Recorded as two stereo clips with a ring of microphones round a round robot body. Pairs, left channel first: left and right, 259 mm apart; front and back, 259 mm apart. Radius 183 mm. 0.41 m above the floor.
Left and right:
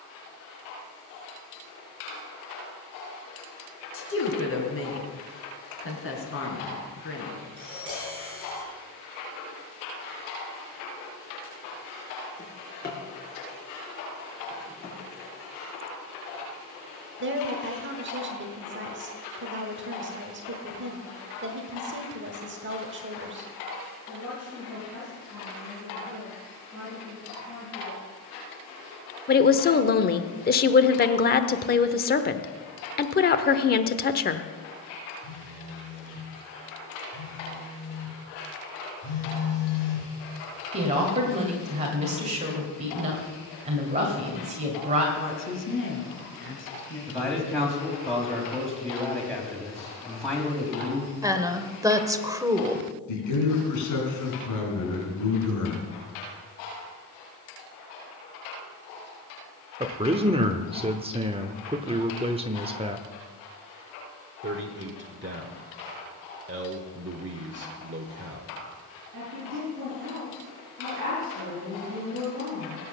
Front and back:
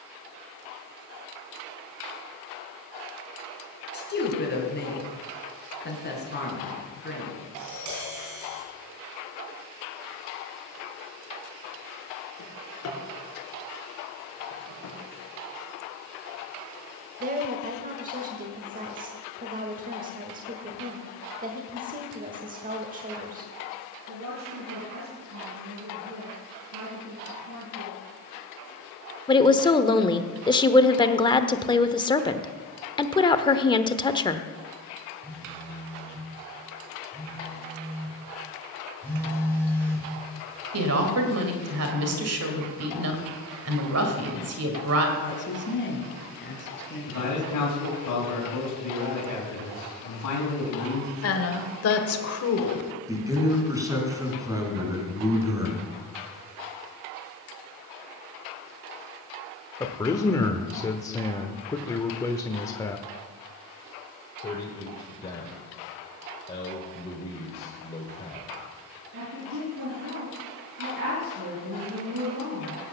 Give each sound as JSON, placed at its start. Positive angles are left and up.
{"t": 3.9, "sound": "a woman speaking", "azimuth_deg": 50, "distance_m": 5.0}
{"t": 7.6, "sound": "tapping", "azimuth_deg": -165, "distance_m": 4.5}
{"t": 12.4, "sound": "a drawer", "azimuth_deg": 35, "distance_m": 4.5}
{"t": 17.2, "sound": "a woman speaking", "azimuth_deg": -125, "distance_m": 1.0}
{"t": 24.1, "sound": "a woman speaking", "azimuth_deg": 170, "distance_m": 7.5}
{"t": 29.3, "sound": "a woman speaking", "azimuth_deg": 65, "distance_m": 1.0}
{"t": 35.2, "sound": "a phone buzzing", "azimuth_deg": 80, "distance_m": 3.5}
{"t": 40.7, "sound": "a woman speaking", "azimuth_deg": -155, "distance_m": 1.9}
{"t": 45.2, "sound": "a woman speaking", "azimuth_deg": 45, "distance_m": 3.5}
{"t": 47.1, "sound": "a man speaking", "azimuth_deg": 5, "distance_m": 3.0}
{"t": 51.2, "sound": "a woman speaking", "azimuth_deg": -15, "distance_m": 1.5}
{"t": 53.1, "sound": "a man speaking", "azimuth_deg": 100, "distance_m": 4.0}
{"t": 59.8, "sound": "a man speaking", "azimuth_deg": -60, "distance_m": 0.8}
{"t": 64.4, "sound": "a man speaking", "azimuth_deg": -70, "distance_m": 1.2}
{"t": 69.1, "sound": "a woman speaking", "azimuth_deg": -150, "distance_m": 6.5}